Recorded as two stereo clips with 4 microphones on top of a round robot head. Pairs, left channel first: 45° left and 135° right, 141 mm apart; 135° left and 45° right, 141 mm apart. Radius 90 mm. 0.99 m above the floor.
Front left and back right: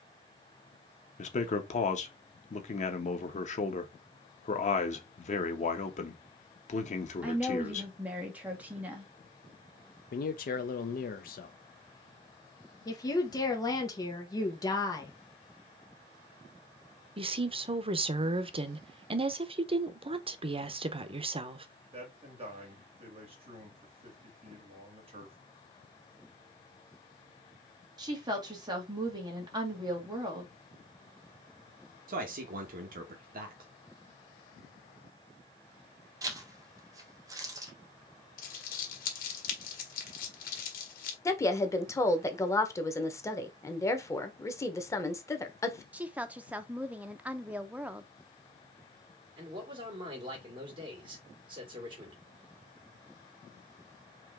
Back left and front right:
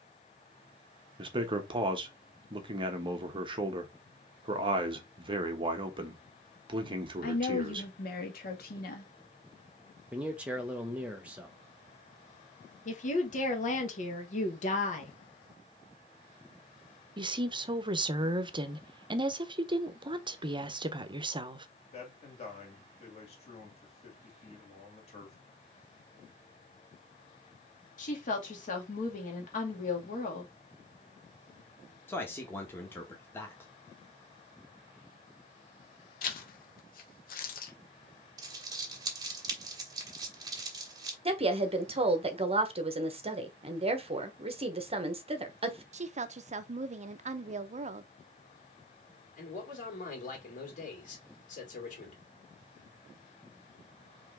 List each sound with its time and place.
1.2 s a man speaking: 10° left, 1.1 m
7.2 s a woman speaking: 145° left, 1.6 m
10.1 s a man speaking: 35° left, 0.6 m
12.8 s a woman speaking: 110° left, 1.3 m
17.2 s a woman speaking: 95° right, 0.7 m
21.9 s a man speaking: 175° left, 2.5 m
28.0 s a woman speaking: 165° left, 2 m
32.1 s a man speaking: 150° right, 1.1 m
36.2 s a zipper: 160° left, 1.1 m
38.4 s crumpling: 20° left, 1.6 m
41.2 s a woman speaking: 15° right, 1.0 m
45.9 s a woman speaking: 55° right, 0.5 m
49.4 s a man speaking: 170° left, 2.5 m